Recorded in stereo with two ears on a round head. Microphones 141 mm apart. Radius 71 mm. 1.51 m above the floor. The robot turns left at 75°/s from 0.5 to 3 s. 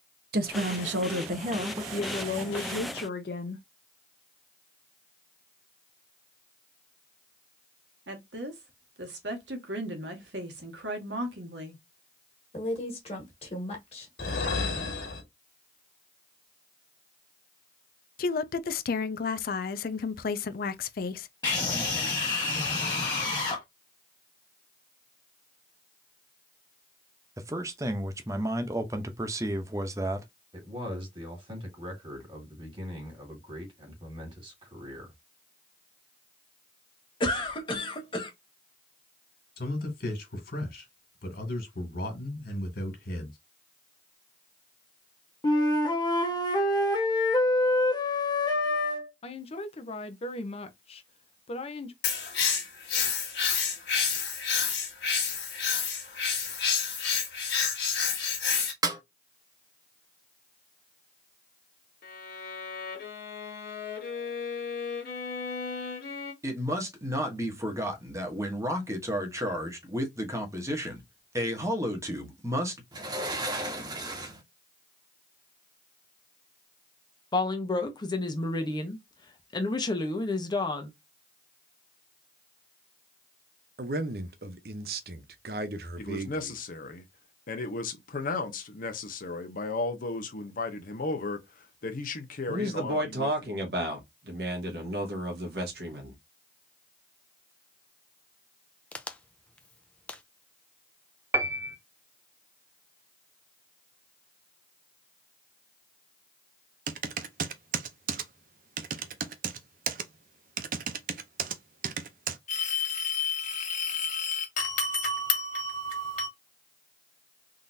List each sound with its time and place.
0.3 s a woman speaking: 60° right, 1.0 m; by 1.8 s 160° right, 1.0 m
1.9 s a woman speaking: 145° left, 0.7 m; by 3.6 s 65° left, 0.7 m
8.1 s a woman speaking: 85° right, 1.6 m
12.5 s a woman speaking: 40° left (ahead or behind), 1.6 m
14.2 s a whoosh: 80° left, 1.7 m
18.2 s a woman speaking: 60° left (ahead or behind), 0.6 m
21.4 s a scream: 25° left (ahead or behind), 1.4 m
27.4 s a man speaking: 20° right (ahead or behind), 0.6 m
30.5 s a man speaking: 35° right (ahead or behind), 2 m
37.2 s a cough: 30° left (ahead or behind), 1.5 m
39.6 s a man speaking: 70° left (ahead or behind), 2 m
45.4 s a flute: 25° left (ahead or behind), 1.0 m
49.2 s a woman speaking: 40° left (ahead or behind), 0.8 m
52.0 s a bird: 80° left, 1.9 m
58.8 s a snare drum: 25° right (ahead or behind), 0.9 m
62.0 s a violin: 65° left (ahead or behind), 1.3 m
66.4 s a man speaking: 20° right (ahead or behind), 1.3 m
72.9 s a sliding door: 25° right (ahead or behind), 1.1 m
77.3 s a woman speaking: 25° left (ahead or behind), 0.8 m
83.8 s a man speaking: 60° right (ahead or behind), 0.8 m
86.0 s a man speaking: 60° left (ahead or behind), 1.1 m
92.5 s a man speaking: 70° right (ahead or behind), 1.3 m
98.9 s a crack: 10° left (ahead or behind), 0.5 m
101.3 s a piano: 15° right (ahead or behind), 0.7 m
106.9 s typing on a keyboard: 50° right (ahead or behind), 0.5 m
112.5 s a phone ringing: 45° left (ahead or behind), 1.0 m
114.6 s a doorbell: 55° left (ahead or behind), 1.9 m